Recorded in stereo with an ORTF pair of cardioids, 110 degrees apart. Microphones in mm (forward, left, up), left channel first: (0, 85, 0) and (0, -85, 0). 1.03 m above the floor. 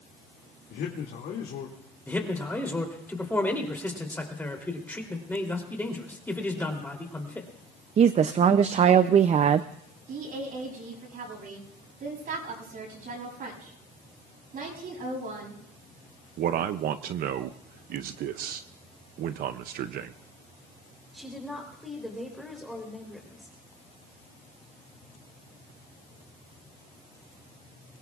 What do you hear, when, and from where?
0.7 s a man speaking: 65° left, 2.5 m
2.1 s a man speaking: 10° left, 3 m
8.0 s a woman speaking: 40° right, 0.6 m
10.1 s a woman speaking: 55° right, 7.5 m
16.4 s a man speaking: 60° right, 0.6 m
21.1 s a woman speaking: straight ahead, 3.5 m